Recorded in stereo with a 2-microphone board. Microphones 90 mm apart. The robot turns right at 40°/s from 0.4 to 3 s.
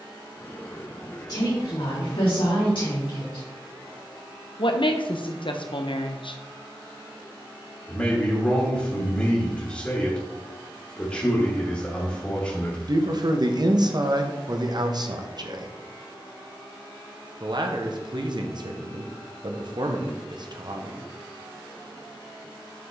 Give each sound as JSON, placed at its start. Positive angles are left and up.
{"t": 1.3, "sound": "a woman speaking", "azimuth_deg": 50, "distance_m": 3.5}
{"t": 4.6, "sound": "a woman speaking", "side_deg": 65, "distance_m": 0.8}
{"t": 7.9, "sound": "a man speaking", "side_deg": 20, "distance_m": 1.8}
{"t": 12.9, "sound": "a man speaking", "side_deg": -50, "distance_m": 0.9}
{"t": 17.4, "sound": "a man speaking", "side_deg": -55, "distance_m": 1.0}